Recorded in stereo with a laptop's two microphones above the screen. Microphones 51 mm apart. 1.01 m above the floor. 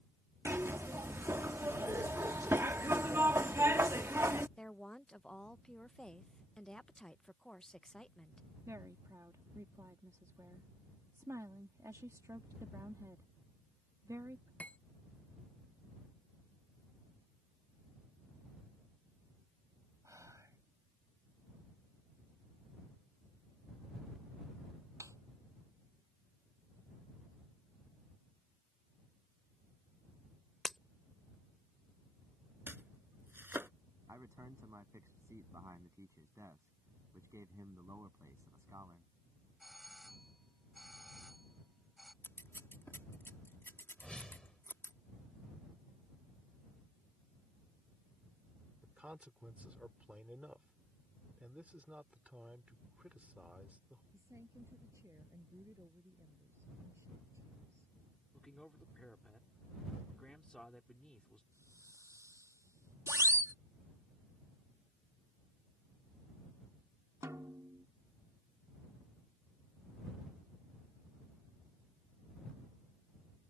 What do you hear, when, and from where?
0.5 s a zipper: 55° right (ahead or behind)
4.6 s a woman speaking: 15° left (ahead or behind)
8.7 s a woman speaking: 80° right
14.6 s cutlery clinking: 30° left (ahead or behind)
20.0 s whispering: 85° right
25.0 s a snare drum: 75° right (ahead or behind)
30.6 s breaking glass: 5° left (ahead or behind)
32.7 s chopping: 40° right (ahead or behind)
34.1 s a man speaking: 70° right (ahead or behind)
39.6 s a doorbell: 5° right (ahead or behind)
42.2 s scissors: 50° left (ahead or behind)
44.0 s a whoosh: 20° left (ahead or behind)
48.8 s a man speaking: 25° right (ahead or behind)
54.1 s a woman speaking: 60° right (ahead or behind)
58.3 s a man speaking: 20° left (ahead or behind)
61.5 s a hiss: 80° right
63.1 s a siren: 70° right (ahead or behind)
67.2 s a snare drum: 80° right